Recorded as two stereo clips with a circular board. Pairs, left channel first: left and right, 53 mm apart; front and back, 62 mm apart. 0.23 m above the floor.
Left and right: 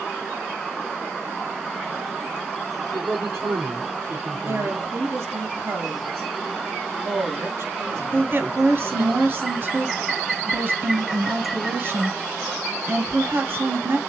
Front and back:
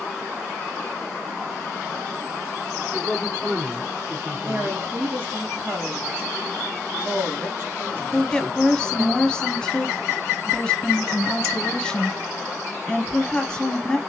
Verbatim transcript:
It wasn't funny. There are three distinct colors. They get worse and worse until there's been an alteration, and perhaps I'm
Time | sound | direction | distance
2.9 | a man speaking | 120° right | 6 m
4.5 | a woman speaking | 125° right | 5.5 m
8.1 | a woman speaking | 70° right | 1.9 m